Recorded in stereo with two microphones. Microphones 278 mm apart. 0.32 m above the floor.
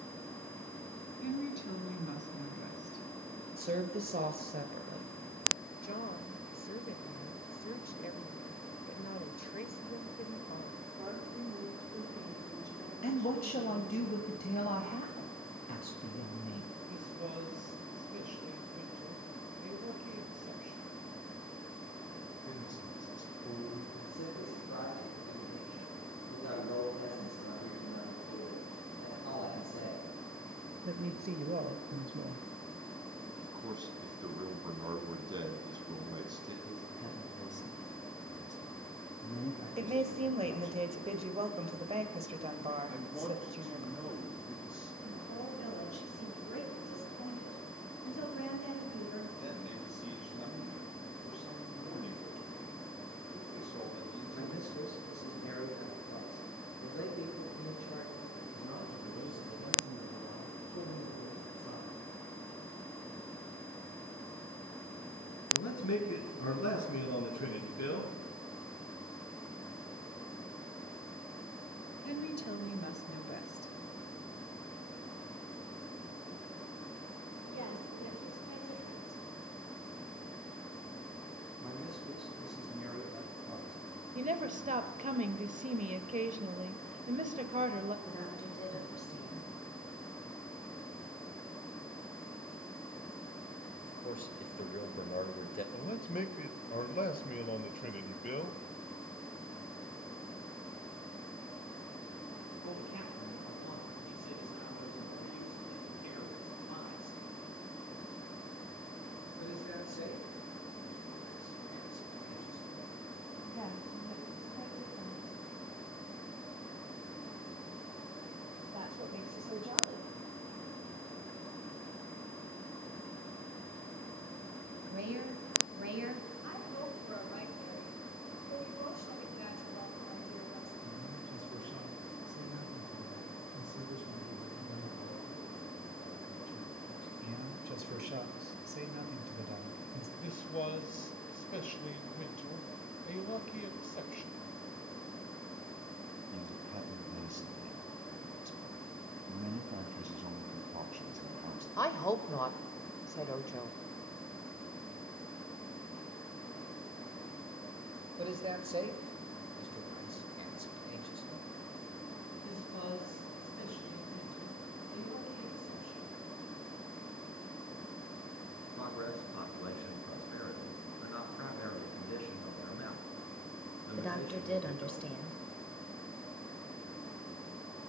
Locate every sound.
1.2 s a woman speaking: 40° left (ahead or behind), 2.5 m
3.6 s a woman speaking: 35° right (ahead or behind), 1.2 m
5.8 s a woman speaking: 30° left (ahead or behind), 1.0 m
10.9 s a woman speaking: 15° right (ahead or behind), 8 m
13.0 s a woman speaking: 30° left (ahead or behind), 1.4 m
16.8 s a man speaking: 30° right (ahead or behind), 5.5 m
22.4 s a man speaking: 15° left (ahead or behind), 4.5 m
23.9 s a man speaking: 65° left (ahead or behind), 7.5 m
30.8 s a man speaking: 35° right (ahead or behind), 1.1 m
33.4 s a man speaking: 15° right (ahead or behind), 2.5 m
36.6 s a man speaking: 25° left (ahead or behind), 4 m
39.8 s a woman speaking: 25° right (ahead or behind), 1.7 m
42.9 s a man speaking: centre (ahead or behind), 4 m
45.0 s a woman speaking: 55° left (ahead or behind), 9 m
49.4 s a man speaking: 20° left (ahead or behind), 9 m
54.3 s a man speaking: 50° left (ahead or behind), 5.5 m
58.5 s a man speaking: 65° left (ahead or behind), 3 m
65.5 s a man speaking: 75° left (ahead or behind), 4.5 m
72.0 s a woman speaking: 35° left (ahead or behind), 1.4 m
77.4 s a woman speaking: 80° left, 7 m
81.6 s a man speaking: centre (ahead or behind), 2 m
84.2 s a woman speaking: 25° right (ahead or behind), 1.0 m
88.0 s a woman speaking: 15° left (ahead or behind), 4.5 m
93.8 s a man speaking: 30° left (ahead or behind), 1.4 m
95.7 s a man speaking: 30° left (ahead or behind), 1.1 m
102.6 s a man speaking: 70° left (ahead or behind), 6.5 m
109.4 s a man speaking: 65° left (ahead or behind), 4.5 m
113.4 s a woman speaking: 10° left (ahead or behind), 2.0 m
118.7 s a woman speaking: 25° right (ahead or behind), 1.8 m
124.9 s a woman speaking: 40° right (ahead or behind), 1.7 m
126.4 s a woman speaking: 70° left (ahead or behind), 5 m
130.8 s a man speaking: 45° right (ahead or behind), 4.5 m
134.6 s a man speaking: 45° left (ahead or behind), 7.5 m
137.2 s a man speaking: 35° right (ahead or behind), 1.6 m
140.2 s a man speaking: 30° left (ahead or behind), 1.4 m
146.3 s a man speaking: 30° right (ahead or behind), 1.7 m
151.8 s a woman speaking: 10° left (ahead or behind), 1.1 m
158.2 s a man speaking: 20° right (ahead or behind), 1.3 m
162.4 s a man speaking: 50° left (ahead or behind), 3 m
168.8 s a man speaking: 75° left (ahead or behind), 3.5 m
174.0 s a woman speaking: 5° left (ahead or behind), 1.0 m